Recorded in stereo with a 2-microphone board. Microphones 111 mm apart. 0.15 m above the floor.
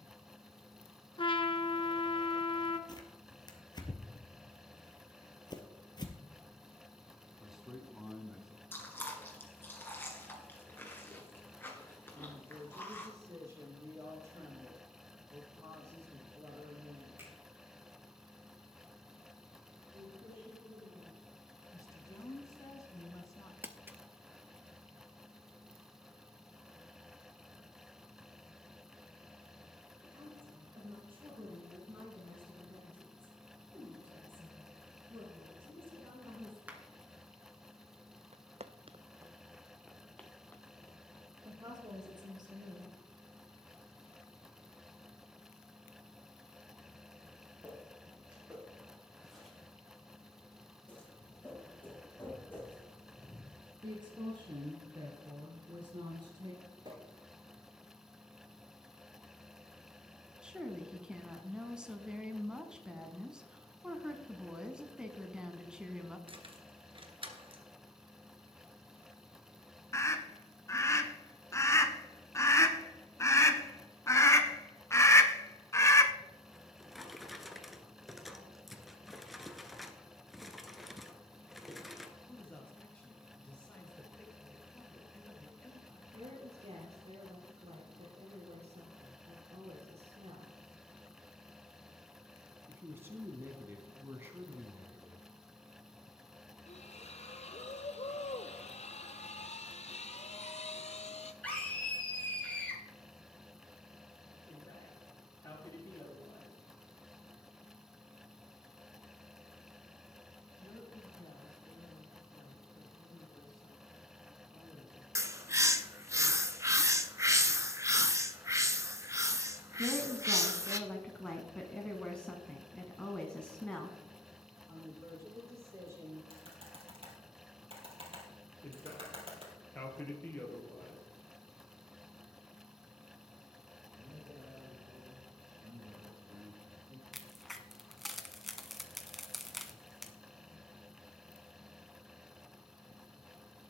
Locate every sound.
1.2 s a trumpet: 50° left (ahead or behind), 0.8 m
2.9 s tearing paper: 40° left (ahead or behind), 1.3 m
7.4 s a man speaking: 5° right (ahead or behind), 1.3 m
8.7 s chewing: 20° left (ahead or behind), 2 m
12.1 s a woman speaking: 30° right (ahead or behind), 4 m
17.2 s a finger snap: 20° right (ahead or behind), 4.5 m
19.9 s a woman speaking: 20° right (ahead or behind), 4.5 m
21.7 s a woman speaking: 30° left (ahead or behind), 1.5 m
23.6 s crumpling: 20° right (ahead or behind), 0.9 m
30.0 s a woman speaking: 20° right (ahead or behind), 4 m
36.7 s a clap: 15° right (ahead or behind), 1.7 m
38.3 s footsteps: 85° right, 0.8 m; by 41.3 s 25° left (ahead or behind), 2 m
41.5 s a woman speaking: 40° right (ahead or behind), 2.5 m
47.2 s footsteps: 20° right (ahead or behind), 5.5 m; by 53.7 s 25° left (ahead or behind), 9 m
53.8 s a woman speaking: 40° right (ahead or behind), 2.5 m
56.9 s a pop: 40° right (ahead or behind), 6 m
60.4 s a woman speaking: 5° right (ahead or behind), 1.1 m
66.3 s keys jangling: 50° right (ahead or behind), 1.5 m
69.9 s a scream: 25° left (ahead or behind), 1.3 m
76.5 s a drawer: centre (ahead or behind), 1.1 m
82.3 s a man speaking: 10° left (ahead or behind), 3 m
86.1 s a woman speaking: 70° right (ahead or behind), 3 m
92.7 s a man speaking: 20° right (ahead or behind), 1.2 m
96.7 s a splash: 80° left, 0.8 m
101.4 s a scream: 15° left (ahead or behind), 5 m
104.5 s a man speaking: 20° left (ahead or behind), 5 m
110.6 s a woman speaking: 40° left (ahead or behind), 5 m
115.2 s a bird: 25° right (ahead or behind), 0.7 m
119.8 s a woman speaking: 10° left (ahead or behind), 1.2 m
124.7 s a woman speaking: 25° right (ahead or behind), 4.5 m
126.3 s typing on a keyboard: 55° right (ahead or behind), 3 m
128.6 s a man speaking: 15° left (ahead or behind), 3 m
134.0 s a man speaking: 30° right (ahead or behind), 3.5 m
137.1 s a crack: centre (ahead or behind), 1.2 m